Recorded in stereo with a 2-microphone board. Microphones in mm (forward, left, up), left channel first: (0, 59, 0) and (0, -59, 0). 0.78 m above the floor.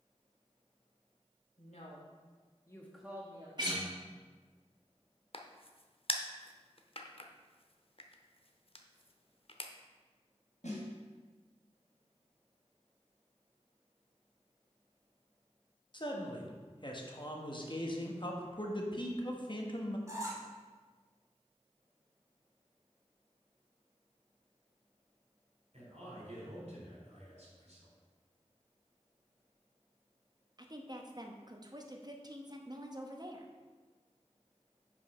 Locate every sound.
1.6 s a woman speaking: 75° left (ahead or behind), 2 m; by 3.5 s 40° right (ahead or behind), 1.3 m
3.6 s a guitar: 35° right (ahead or behind), 1.6 m
5.3 s a crack: 50° left (ahead or behind), 0.6 m
10.6 s a snare drum: 90° left, 3 m
15.9 s a man speaking: 40° left (ahead or behind), 1.1 m
20.1 s a squeak: 25° right (ahead or behind), 1.5 m
25.7 s a man speaking: 65° right (ahead or behind), 3.5 m
30.6 s a woman speaking: 35° right (ahead or behind), 0.8 m